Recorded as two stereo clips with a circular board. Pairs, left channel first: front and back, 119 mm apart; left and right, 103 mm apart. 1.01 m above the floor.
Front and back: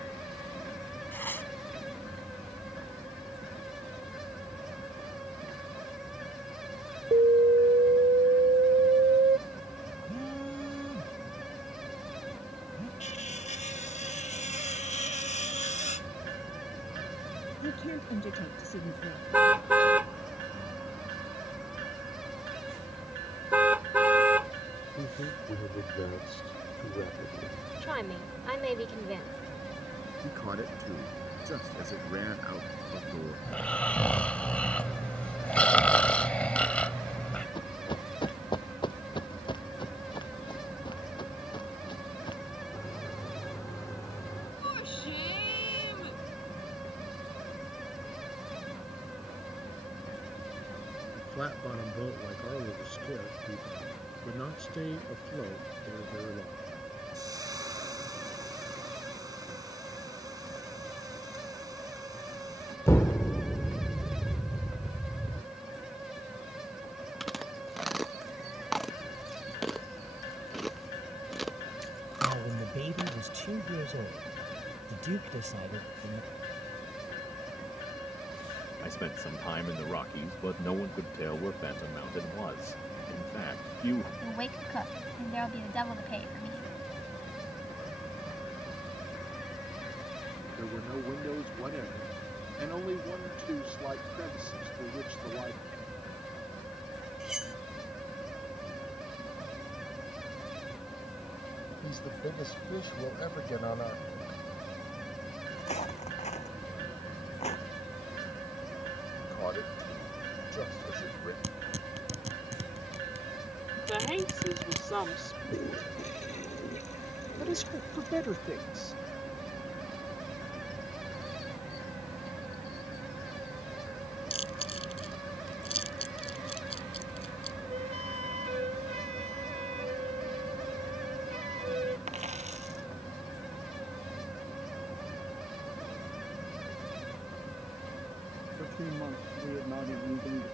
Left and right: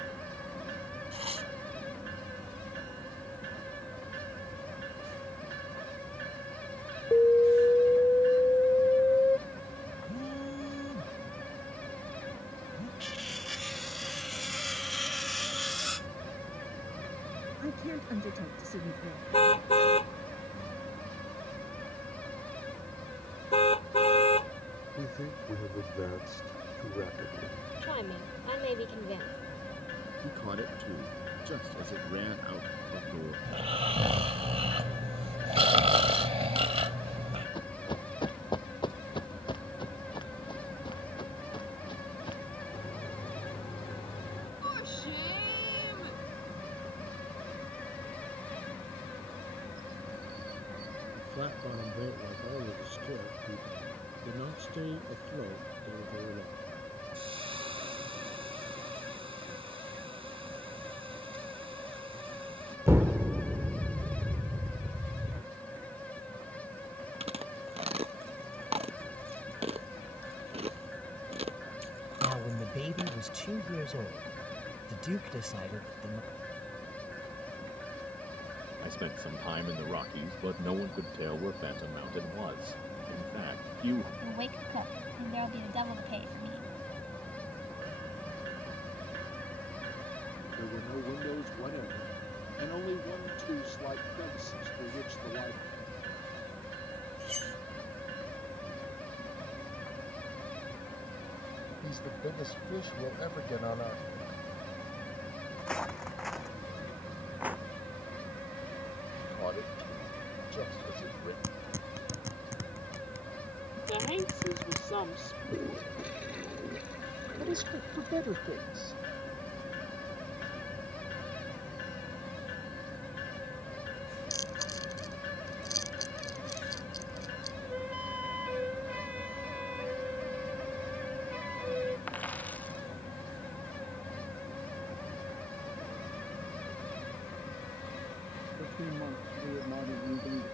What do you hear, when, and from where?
1.1 s tearing paper: 75° right
7.1 s an alarm: 160° left
10.1 s a phone buzzing: 80° left
13.0 s cutlery clinking: straight ahead
17.6 s a woman speaking: 25° right
19.3 s a car horn: 105° left
25.0 s a man speaking: 35° left
27.8 s a woman speaking: 90° left
30.2 s a man speaking: 115° right
33.5 s snoring: 80° right
37.5 s running footsteps: 50° left
42.7 s a microwave: 60° left
44.6 s a shout: 45° left
51.1 s a man speaking: 85° right
57.1 s frying: 120° right
62.9 s an explosion: 50° right
67.2 s chewing: 90° right
72.2 s a man speaking: 175° right
78.8 s a man speaking: 60° right
84.2 s a woman speaking: 80° right
90.6 s a man speaking: 100° left
97.2 s cutlery clinking: 95° right
101.8 s a man speaking: 50° left
105.6 s footsteps: 10° left; by 107.6 s 20° right
109.2 s a man speaking: 60° left
111.4 s tearing paper: 155° right
113.9 s a woman speaking: 90° left
115.4 s a toilet flushing: 10° right
117.4 s a woman speaking: 95° right
124.3 s chewing: 35° left
127.7 s a flute: 165° right
132.1 s a dropped coin: 165° left
138.6 s a man speaking: 115° right